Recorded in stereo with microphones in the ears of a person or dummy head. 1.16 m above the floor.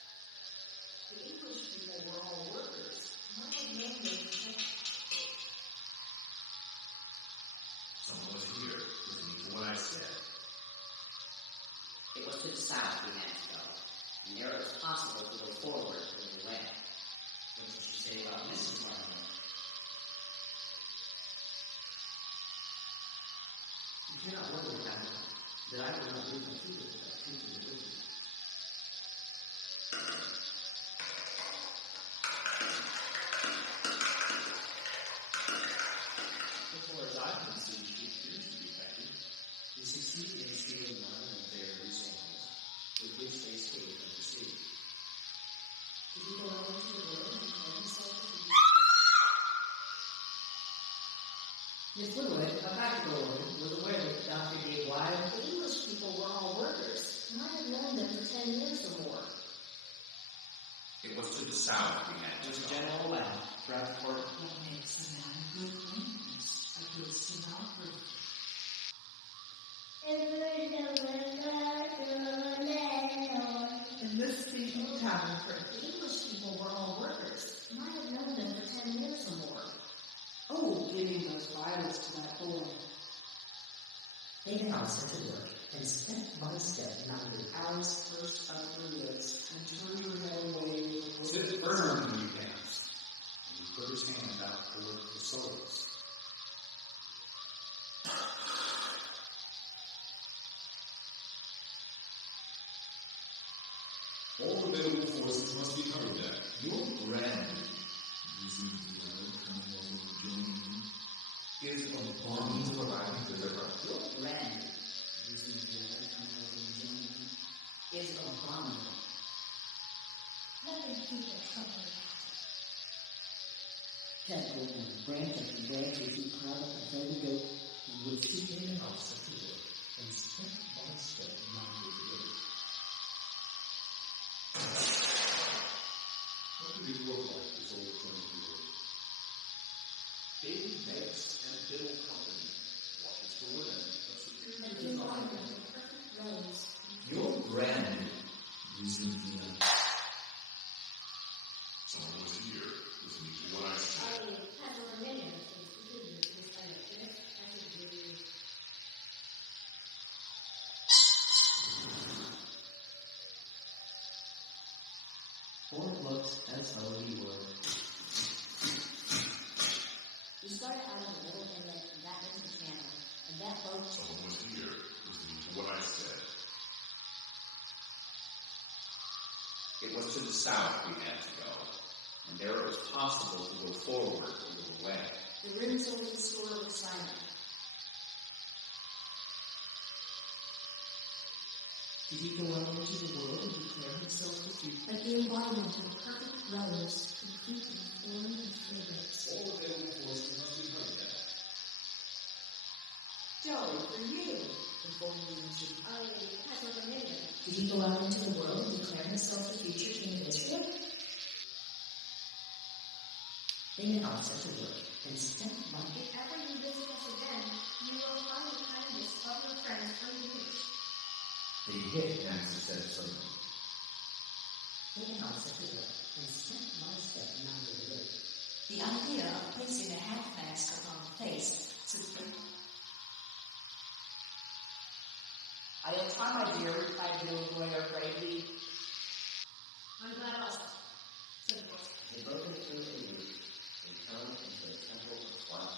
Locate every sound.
1.1 s a woman speaking: 10° left (ahead or behind), 1.0 m
3.5 s tapping: 85° left, 1.4 m
8.0 s a man speaking: 70° left (ahead or behind), 1.1 m
12.2 s a man speaking: 25° left (ahead or behind), 0.6 m
17.6 s a man speaking: 40° left (ahead or behind), 2.0 m
24.1 s a man speaking: 55° left (ahead or behind), 1.0 m
29.9 s typing on a keyboard: 40° left (ahead or behind), 0.6 m
36.7 s a woman speaking: 10° right (ahead or behind), 0.5 m
39.8 s a man speaking: 75° left (ahead or behind), 1.6 m
46.1 s a woman speaking: 10° right (ahead or behind), 0.8 m
48.5 s a scream: 25° right (ahead or behind), 0.6 m
52.0 s a man speaking: 40° left (ahead or behind), 0.7 m
55.3 s a woman speaking: 70° left (ahead or behind), 1.6 m
61.0 s a man speaking: 55° right (ahead or behind), 0.7 m
62.4 s a man speaking: 45° left (ahead or behind), 0.7 m
64.4 s a woman speaking: 30° left (ahead or behind), 1.6 m
70.0 s singing: 35° left (ahead or behind), 1.7 m
74.0 s a woman speaking: 65° left (ahead or behind), 1.2 m
75.7 s a woman speaking: 55° left (ahead or behind), 1.4 m
80.5 s a woman speaking: 20° left (ahead or behind), 0.6 m
84.5 s a man speaking: 80° left, 1.1 m
87.5 s a woman speaking: 30° left (ahead or behind), 1.6 m
91.2 s a man speaking: 30° left (ahead or behind), 0.8 m
98.0 s breathing: 70° right (ahead or behind), 0.5 m
104.4 s a man speaking: 80° left, 1.5 m
106.5 s a man speaking: 40° right (ahead or behind), 0.9 m
112.3 s a man speaking: 20° left (ahead or behind), 1.3 m
113.8 s a man speaking: 85° left, 1.2 m
120.6 s a woman speaking: 5° right (ahead or behind), 1.0 m
124.2 s a man speaking: 10° right (ahead or behind), 0.6 m
128.5 s a man speaking: 55° right (ahead or behind), 0.6 m
134.5 s an explosion: 60° right (ahead or behind), 0.6 m
136.6 s a man speaking: 40° right (ahead or behind), 0.8 m
140.4 s a woman speaking: 45° right (ahead or behind), 1.0 m
144.6 s a woman speaking: 60° left (ahead or behind), 1.1 m
147.0 s a man speaking: 40° right (ahead or behind), 0.7 m
149.6 s a clap: 5° right (ahead or behind), 0.7 m
151.9 s a man speaking: 80° left, 1.1 m
154.0 s a woman speaking: 45° left (ahead or behind), 1.5 m
160.9 s a bird: 20° left (ahead or behind), 1.1 m
165.7 s a man speaking: 10° left (ahead or behind), 1.1 m
167.6 s scissors: 65° left (ahead or behind), 1.0 m
170.4 s a woman speaking: centre (ahead or behind), 0.6 m
173.9 s a man speaking: 90° left, 1.6 m
179.8 s a man speaking: 60° left (ahead or behind), 1.5 m
185.4 s a woman speaking: 15° right (ahead or behind), 0.7 m
192.1 s a woman speaking: 30° left (ahead or behind), 0.5 m
194.9 s a woman speaking: 60° left (ahead or behind), 1.4 m
199.2 s a man speaking: 25° left (ahead or behind), 0.9 m
203.4 s a woman speaking: 20° left (ahead or behind), 0.8 m
205.8 s a woman speaking: 70° left (ahead or behind), 0.5 m
207.4 s a woman speaking: 75° left (ahead or behind), 1.1 m
213.8 s a man speaking: centre (ahead or behind), 0.8 m
215.9 s a woman speaking: 55° right (ahead or behind), 1.0 m
221.7 s a man speaking: 15° right (ahead or behind), 0.6 m
224.9 s a man speaking: 30° left (ahead or behind), 0.8 m
228.7 s a woman speaking: 5° left (ahead or behind), 1.1 m
232.2 s a snare drum: 50° right (ahead or behind), 0.6 m
235.8 s a woman speaking: 10° right (ahead or behind), 0.7 m
240.0 s a woman speaking: 70° left (ahead or behind), 1.6 m
242.0 s a man speaking: 85° left, 1.3 m